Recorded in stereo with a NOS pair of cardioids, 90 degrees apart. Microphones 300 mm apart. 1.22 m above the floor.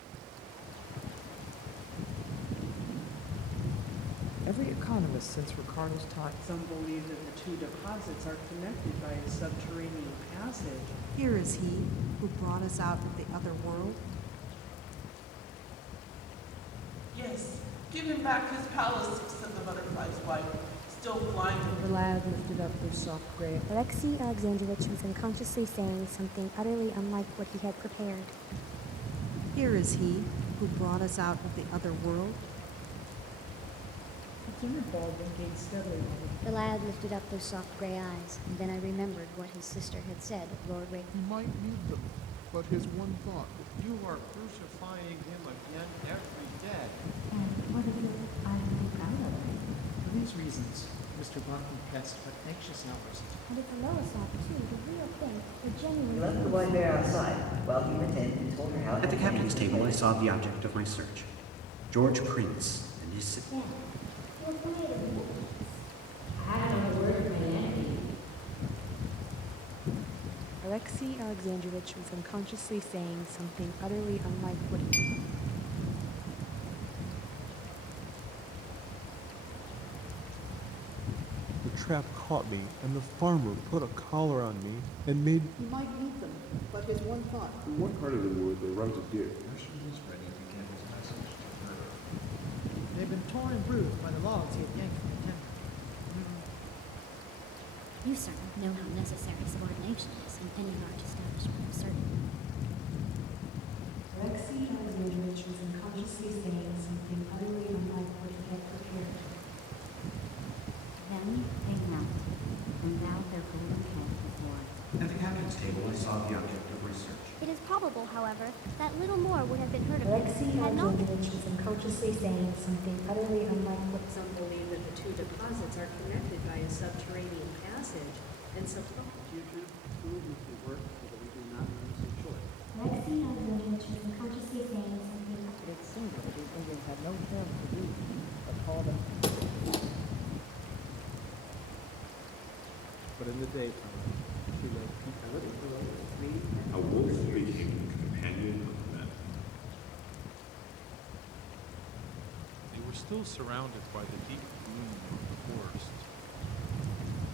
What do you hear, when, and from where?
4.5 s a woman speaking: 65° left, 1.3 m
6.4 s a woman speaking: straight ahead, 2.5 m
11.2 s a woman speaking: 65° right, 1.4 m
17.1 s a woman speaking: 10° left, 8.5 m
21.8 s a woman speaking: 10° right, 1.4 m
23.7 s a woman speaking: 10° right, 0.5 m
29.6 s a woman speaking: 50° right, 0.7 m
34.5 s a woman speaking: 20° left, 2 m
36.5 s a woman speaking: straight ahead, 1.6 m
41.1 s a woman speaking: 65° right, 0.8 m
43.7 s a man speaking: 65° right, 2.0 m
47.3 s a woman speaking: 70° left, 2.5 m
50.0 s a man speaking: 45° left, 1.9 m
53.5 s a woman speaking: 65° right, 1.4 m
56.1 s a man speaking: 5° left, 7 m
59.0 s a man speaking: 50° right, 3 m
63.5 s a woman speaking: 25° left, 6 m
66.4 s a woman speaking: 65° left, 4.5 m
70.6 s a woman speaking: straight ahead, 0.7 m
74.9 s a clink: 5° left, 0.7 m
81.6 s a man speaking: 15° right, 0.6 m
85.6 s a woman speaking: 15° right, 4 m
87.7 s a man speaking: 5° right, 2.5 m
89.4 s a man speaking: 35° left, 6 m
92.9 s a man speaking: 55° left, 1.2 m
98.0 s a woman speaking: 45° right, 1.9 m
104.1 s a woman speaking: 55° left, 9 m
111.0 s a woman speaking: 50° left, 2 m
115.0 s a man speaking: 35° left, 8.5 m
117.4 s a woman speaking: 65° right, 0.7 m
120.0 s a woman speaking: 10° right, 4.5 m
124.1 s a woman speaking: 35° left, 4 m
129.1 s a man speaking: 5° right, 3 m
132.7 s a woman speaking: 5° left, 8.5 m
135.6 s a man speaking: 20° left, 1.0 m
139.2 s a squeak: 20° left, 2 m
143.2 s a man speaking: 10° left, 1.2 m
145.2 s a man speaking: 50° left, 4 m
146.7 s a man speaking: 65° left, 3 m
152.7 s a man speaking: 65° right, 0.8 m